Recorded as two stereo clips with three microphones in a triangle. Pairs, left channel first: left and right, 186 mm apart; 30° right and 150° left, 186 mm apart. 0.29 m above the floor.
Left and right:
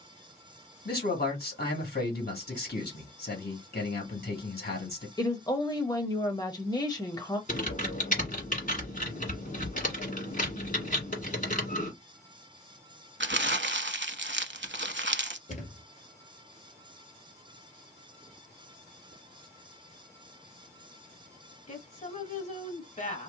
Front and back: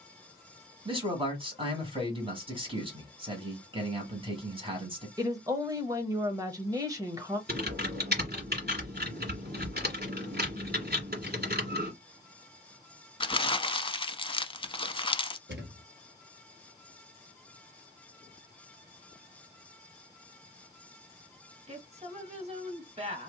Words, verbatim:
"Miss Robarts, I am afraid you must excuse me," said he, getting up and taking his hat and stick. "It is only when your imagination comes..." Get some of his own back.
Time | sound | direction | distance
0.8 | a man speaking | 95° left | 1.9 m
5.2 | a woman speaking | 115° left | 0.9 m
7.5 | typing on a keyboard | 130° left | 1.8 m
13.2 | crumpling | 95° right | 0.5 m
15.5 | a thud | 135° left | 1.7 m
21.7 | a woman speaking | 115° left | 1.6 m